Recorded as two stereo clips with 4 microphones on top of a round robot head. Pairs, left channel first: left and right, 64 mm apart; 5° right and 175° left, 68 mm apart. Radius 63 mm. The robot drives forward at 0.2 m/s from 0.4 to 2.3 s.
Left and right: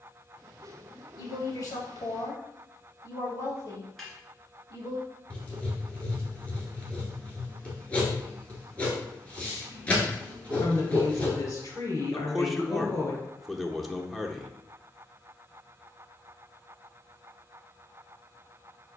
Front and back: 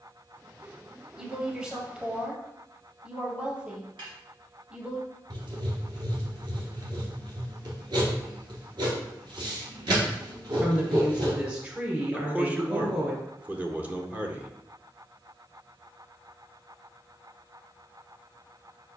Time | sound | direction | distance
1.2 | a woman speaking | 100° left | 2 m
4.0 | a snare drum | 175° left | 1.8 m
5.3 | writing | 160° left | 1.7 m
10.6 | a woman speaking | 115° left | 2.5 m
12.1 | a man speaking | 175° right | 0.7 m